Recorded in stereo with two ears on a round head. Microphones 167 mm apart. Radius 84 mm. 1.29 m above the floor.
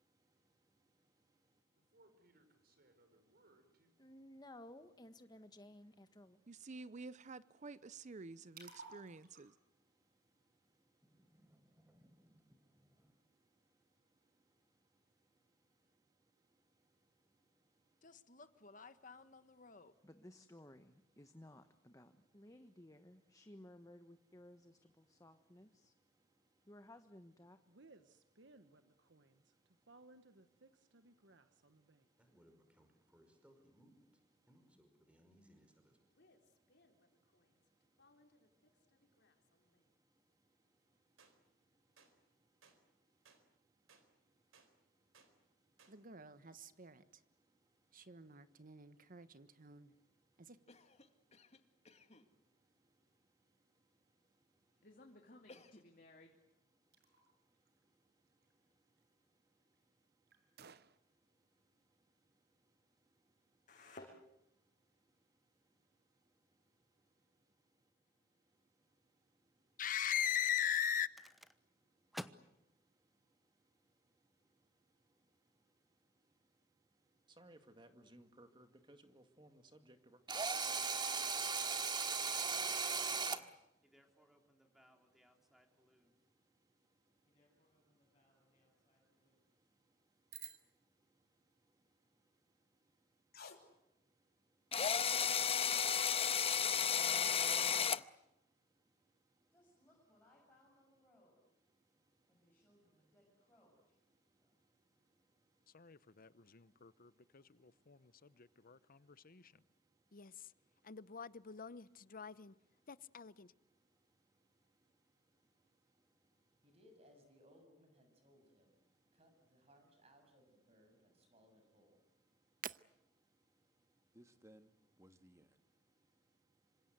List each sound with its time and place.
1.8 s a man speaking: 60° right (ahead or behind), 5.5 m
4.0 s a woman speaking: 20° left (ahead or behind), 1.6 m
6.5 s a woman speaking: 40° right (ahead or behind), 0.7 m
8.6 s a splash: 50° right (ahead or behind), 7 m
11.0 s a sliding door: 10° right (ahead or behind), 1.9 m
18.0 s a woman speaking: 45° left (ahead or behind), 1.6 m
20.0 s a woman speaking: 20° left (ahead or behind), 1.1 m
22.3 s a woman speaking: 20° left (ahead or behind), 1.3 m
27.7 s a woman speaking: 70° right (ahead or behind), 1.4 m
32.2 s a man speaking: 5° right (ahead or behind), 5.5 m
36.1 s a woman speaking: 65° left (ahead or behind), 4.5 m
41.2 s a gunshot: 80° right, 4.5 m
45.9 s a woman speaking: 50° right (ahead or behind), 1.4 m
50.7 s a cough: 40° left (ahead or behind), 2.5 m
54.8 s a woman speaking: 50° left (ahead or behind), 2.5 m
56.9 s a splash: 60° right (ahead or behind), 6 m
60.6 s a gunshot: 60° right (ahead or behind), 0.9 m
63.7 s a thud: 40° left (ahead or behind), 6 m
69.8 s a scream: 45° left (ahead or behind), 1.0 m
71.2 s a rattle: centre (ahead or behind), 1.0 m
77.3 s a man speaking: 25° right (ahead or behind), 2.5 m
80.3 s a drill: 25° right (ahead or behind), 1.6 m
83.8 s a man speaking: centre (ahead or behind), 3.5 m
87.2 s a man speaking: 25° left (ahead or behind), 8.5 m
90.3 s a bicycle bell: 60° right (ahead or behind), 2.5 m
93.3 s tape being pulled: 60° left (ahead or behind), 3.5 m
94.7 s a drill: 35° left (ahead or behind), 0.7 m
99.5 s a woman speaking: 10° left (ahead or behind), 7.5 m
105.7 s a man speaking: 55° left (ahead or behind), 0.9 m
110.1 s a woman speaking: 50° left (ahead or behind), 0.8 m
116.6 s a man speaking: 35° right (ahead or behind), 7 m
122.6 s breaking glass: 45° right (ahead or behind), 0.6 m
124.1 s a man speaking: 15° right (ahead or behind), 1.6 m